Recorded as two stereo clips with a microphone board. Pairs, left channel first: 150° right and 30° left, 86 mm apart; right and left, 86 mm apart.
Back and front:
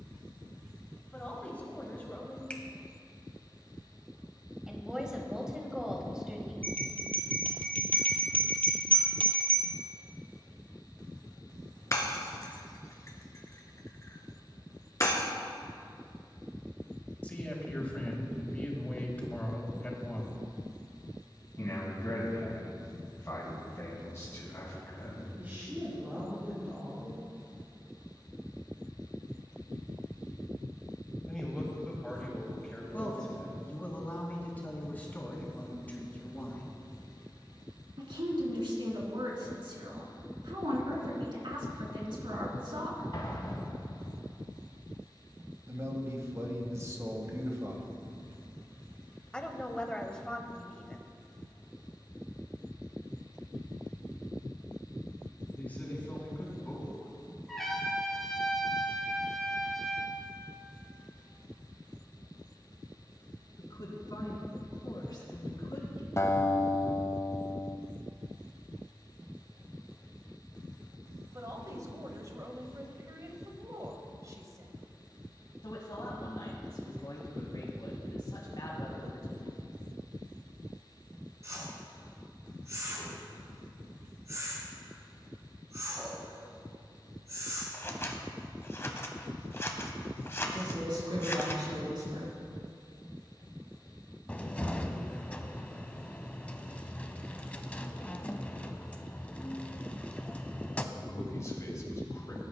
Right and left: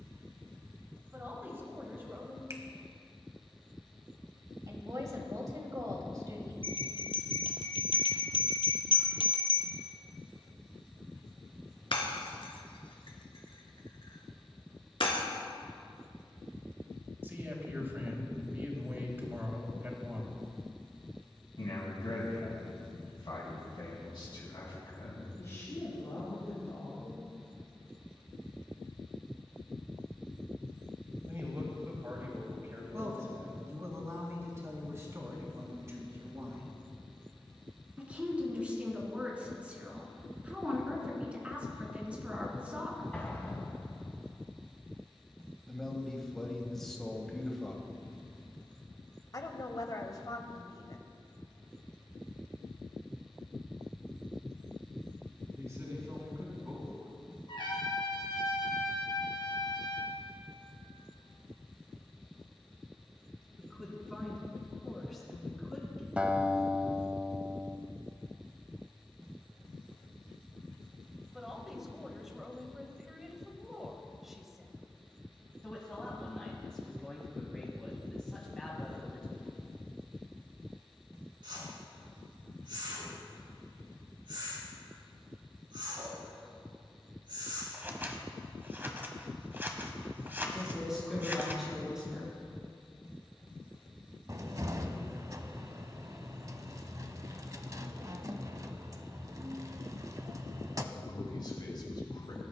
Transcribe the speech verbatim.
But all these orders were only... And boys of molten gold stood each... See after your friend and be in Wade tomorrow at one. He now regretted having confided things to Africa. Is she in love with the doll? Then he looked the party over carefully. Well then, you will allow me to tell you a story while you drink your wine. I can't understand a word, said Cyril. How on earth are we to ask for things for our bazaar? The melody flooding his soul, beautiful. I don't know whether I was fond of you either. He said he felt a good vocal. We couldn't find it, of course, and we couldn't even... But all these orders were only for the period of the war, she said. So it fell out one night as he was going through a great wood that such bad weather overtook him. This is goodbye to winter. Kofi's face was pricked.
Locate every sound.
1.1 s a woman speaking: 145° left, 1.8 m
2.5 s a finger snap: 135° left, 1.7 m
4.7 s a woman speaking: 110° left, 2 m
6.6 s a bell: 75° right, 1.4 m
11.9 s breaking glass: 95° right, 1.6 m
17.2 s a man speaking: 145° left, 2 m
21.6 s a man speaking: 100° right, 2.5 m
25.4 s a woman speaking: 40° right, 4 m
31.3 s a man speaking: 130° left, 1.7 m
32.9 s a man speaking: 140° left, 3 m
38.0 s a woman speaking: 15° left, 3 m
43.1 s an explosion: 155° right, 2.5 m
45.7 s a man speaking: 5° right, 2.0 m
49.3 s a woman speaking: 75° right, 1.2 m
55.6 s a man speaking: 140° left, 3.5 m
57.5 s a trumpet: 65° right, 2 m
63.6 s a woman speaking: 175° right, 3 m
66.2 s a guitar: 165° left, 0.7 m
71.3 s a woman speaking: 5° left, 1.5 m
75.6 s a man speaking: 170° right, 1.9 m
81.4 s a whoosh: 80° left, 3.5 m
87.7 s scissors: 155° left, 1.2 m
90.5 s a woman speaking: 5° left, 4 m
94.3 s a cupboard door: 135° left, 0.7 m
100.9 s a man speaking: 105° right, 3 m